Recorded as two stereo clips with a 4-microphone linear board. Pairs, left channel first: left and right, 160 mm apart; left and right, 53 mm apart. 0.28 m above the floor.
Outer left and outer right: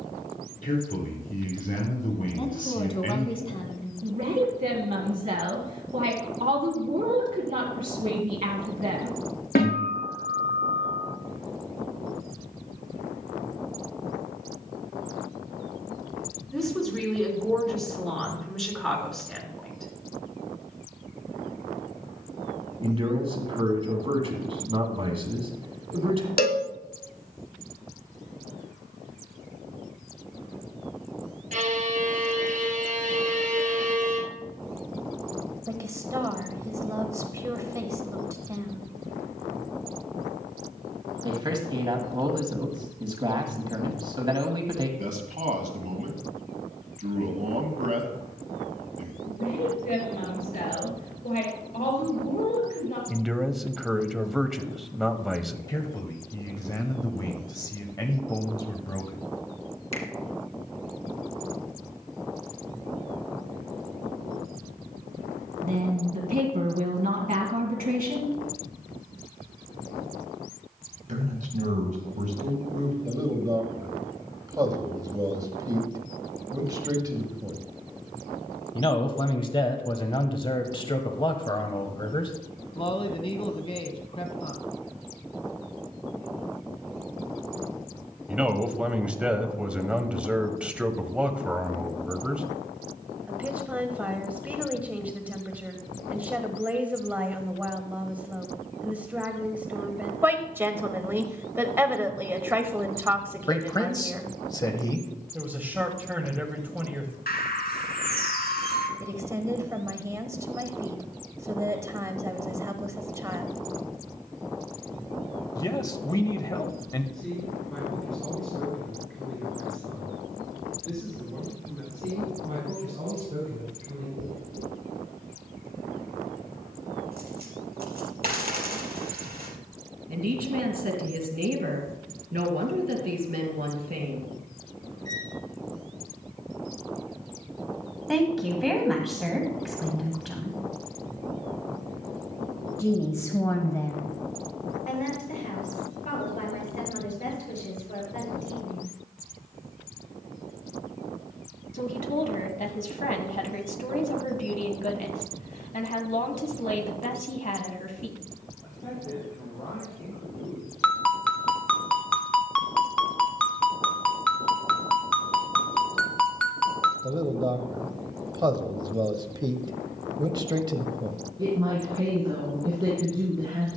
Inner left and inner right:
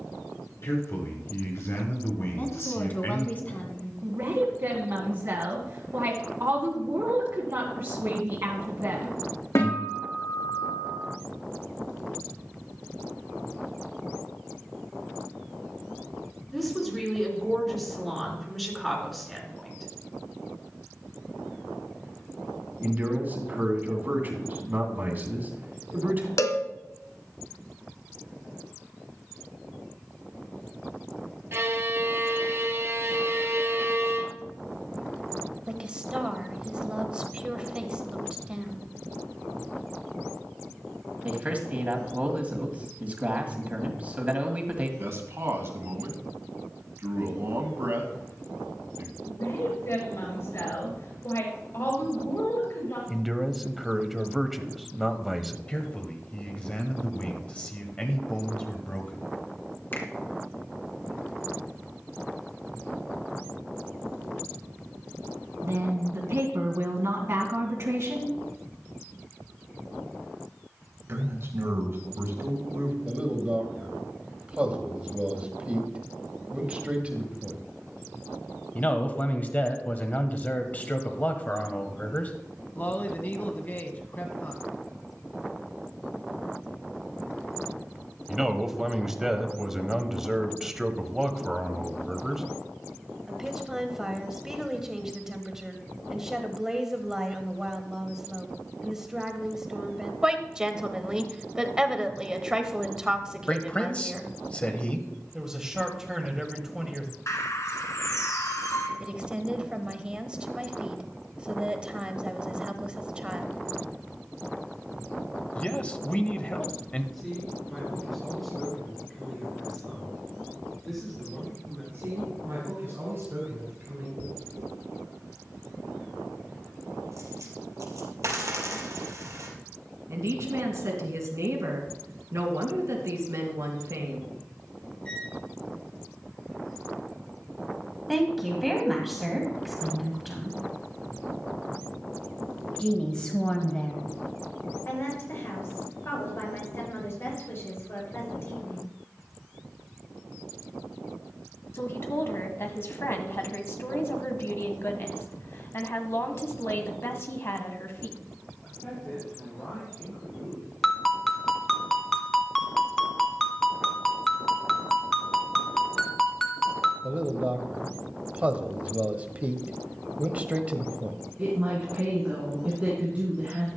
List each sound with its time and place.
0.6 s a man speaking: 60° left (ahead or behind), 4 m
2.4 s a woman speaking: 35° left (ahead or behind), 2.5 m
4.0 s a woman speaking: 60° right (ahead or behind), 1.8 m
9.6 s a guitar: 80° left, 6 m
16.5 s a woman speaking: centre (ahead or behind), 4 m
22.8 s a man speaking: 35° right (ahead or behind), 2.5 m
26.4 s a cowbell: 75° left (ahead or behind), 1.2 m
31.5 s a violin: 55° right (ahead or behind), 1.1 m
35.7 s a woman speaking: 20° right (ahead or behind), 1.2 m
41.2 s a man speaking: 30° right (ahead or behind), 1.9 m
45.0 s a man speaking: 55° right (ahead or behind), 2.5 m
49.2 s a woman speaking: 60° left (ahead or behind), 5 m
53.1 s a man speaking: centre (ahead or behind), 1.1 m
55.7 s a man speaking: 25° left (ahead or behind), 1.1 m
59.9 s a finger snap: 45° left (ahead or behind), 2.5 m
65.6 s a woman speaking: 65° right (ahead or behind), 2.5 m
71.1 s a man speaking: 55° right (ahead or behind), 3 m
73.0 s a man speaking: 25° right (ahead or behind), 1.7 m
78.8 s a man speaking: 30° left (ahead or behind), 1.3 m
82.8 s a man speaking: 35° left (ahead or behind), 1.8 m
88.3 s a man speaking: 10° right (ahead or behind), 1.2 m
93.3 s a woman speaking: 10° right (ahead or behind), 1.6 m
100.2 s a woman speaking: 15° right (ahead or behind), 1.0 m
103.5 s a man speaking: 25° left (ahead or behind), 1.2 m
105.3 s a man speaking: 10° right (ahead or behind), 1.7 m
107.3 s a bird: 75° left (ahead or behind), 1.6 m
109.0 s a woman speaking: 20° right (ahead or behind), 1.1 m
115.5 s a man speaking: 25° left (ahead or behind), 0.9 m
117.1 s a man speaking: 5° left (ahead or behind), 4 m
121.9 s a man speaking: 45° right (ahead or behind), 4.5 m
124.2 s a dropped coin: 75° right (ahead or behind), 4 m
130.1 s a woman speaking: 70° right (ahead or behind), 3 m
135.1 s a violin: 25° left (ahead or behind), 1.6 m
138.1 s a woman speaking: centre (ahead or behind), 2.0 m
142.8 s a woman speaking: 20° left (ahead or behind), 1.3 m
144.9 s a woman speaking: 50° left (ahead or behind), 5.5 m
151.7 s a woman speaking: 50° left (ahead or behind), 1.6 m
158.6 s a man speaking: 25° left (ahead or behind), 5 m
160.8 s a ringtone: 5° left (ahead or behind), 1.2 m
167.0 s a man speaking: 30° right (ahead or behind), 1.0 m
171.4 s a woman speaking: 30° right (ahead or behind), 3 m